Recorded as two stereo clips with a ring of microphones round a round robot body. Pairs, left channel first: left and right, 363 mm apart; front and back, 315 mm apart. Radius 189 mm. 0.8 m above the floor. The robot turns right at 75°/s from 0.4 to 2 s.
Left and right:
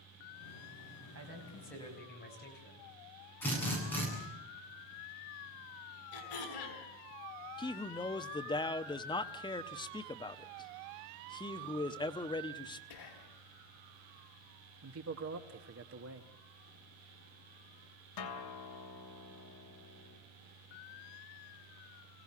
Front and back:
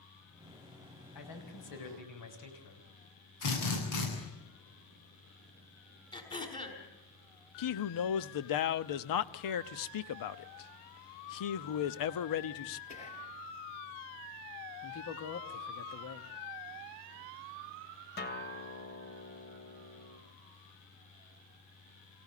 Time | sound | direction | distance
1.1 | a man speaking | 40° right | 6 m
3.4 | a drill | 5° left | 9.5 m
6.1 | throat clearing | 75° left | 5.5 m
7.6 | a man speaking | 15° left | 1.0 m
12.9 | whispering | 70° left | 2.5 m
14.8 | a man speaking | 40° right | 1.3 m
18.2 | a guitar | 60° left | 2.5 m